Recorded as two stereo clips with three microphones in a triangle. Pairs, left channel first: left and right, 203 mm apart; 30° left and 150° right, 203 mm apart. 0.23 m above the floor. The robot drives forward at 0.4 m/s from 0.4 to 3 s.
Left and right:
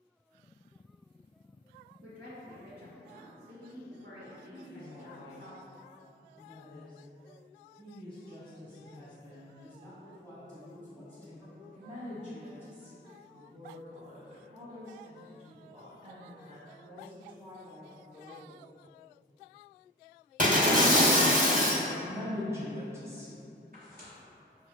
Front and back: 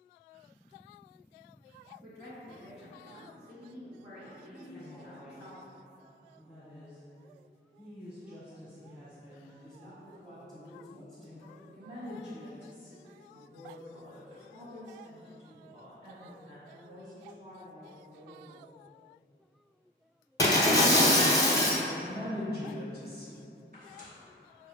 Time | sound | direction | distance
2.0 | a woman speaking | 80° right | 1.4 m
4.5 | a woman speaking | 130° left | 1.5 m
9.6 | a man speaking | 55° right | 1.5 m
11.6 | a woman speaking | 120° right | 1.2 m
16.7 | a woman speaking | 165° right | 1.2 m
20.4 | breaking glass | 45° right | 0.9 m
21.9 | a woman speaking | 165° right | 1.6 m
23.7 | tearing paper | 125° right | 1.5 m